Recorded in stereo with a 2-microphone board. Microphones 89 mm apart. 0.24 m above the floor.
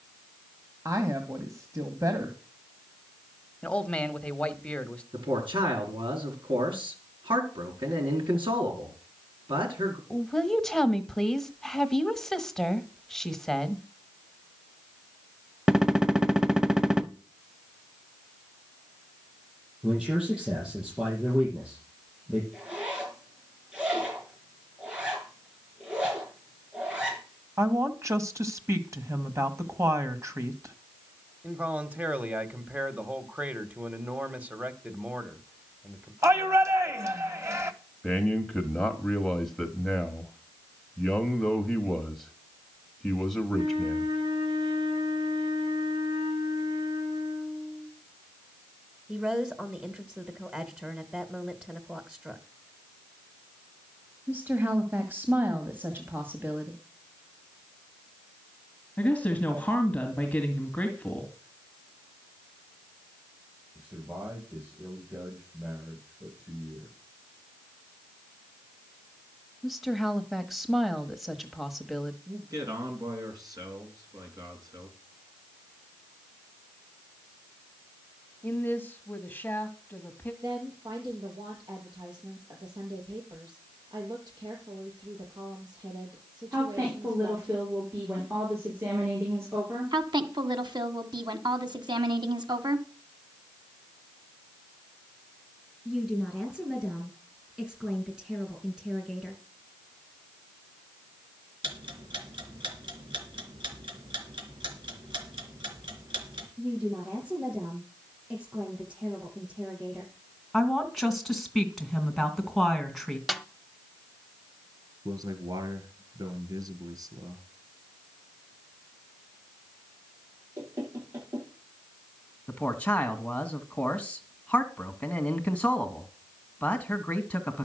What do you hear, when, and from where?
0.8 s a woman speaking: 35° right (ahead or behind), 1.5 m
3.6 s a man speaking: 15° left (ahead or behind), 0.9 m
5.1 s a man speaking: 65° right (ahead or behind), 3.5 m
10.1 s a woman speaking: 5° left (ahead or behind), 1.1 m
15.7 s a gunshot: 5° right (ahead or behind), 0.7 m
19.8 s a man speaking: 10° right (ahead or behind), 7 m
22.5 s a zipper: 10° right (ahead or behind), 6.5 m
27.6 s a woman speaking: 35° right (ahead or behind), 1.4 m
31.4 s a man speaking: 20° right (ahead or behind), 1.2 m
36.2 s a shout: 30° right (ahead or behind), 1.4 m
38.0 s a man speaking: centre (ahead or behind), 1.3 m
43.5 s a flute: 70° right (ahead or behind), 4 m
49.1 s a woman speaking: 15° right (ahead or behind), 1.4 m
54.3 s a woman speaking: 20° right (ahead or behind), 1.7 m
59.0 s a woman speaking: 15° left (ahead or behind), 2 m
63.8 s a man speaking: 20° right (ahead or behind), 6.5 m
69.6 s a woman speaking: centre (ahead or behind), 1.1 m
72.3 s a man speaking: 40° right (ahead or behind), 4 m
78.4 s a woman speaking: 20° left (ahead or behind), 1.7 m
80.4 s a woman speaking: 50° right (ahead or behind), 6 m
86.5 s a woman speaking: 30° right (ahead or behind), 5 m
89.9 s a woman speaking: 55° right (ahead or behind), 1.8 m
95.8 s a woman speaking: 10° right (ahead or behind), 4.5 m
101.6 s ticking: 60° right (ahead or behind), 3.5 m
106.6 s a woman speaking: 15° right (ahead or behind), 9.5 m
110.5 s a woman speaking: centre (ahead or behind), 2.5 m
113.3 s a snare drum: centre (ahead or behind), 0.8 m
115.0 s a man speaking: 45° right (ahead or behind), 3 m
120.6 s knocking: 35° right (ahead or behind), 8.5 m
122.5 s a man speaking: 15° left (ahead or behind), 1.8 m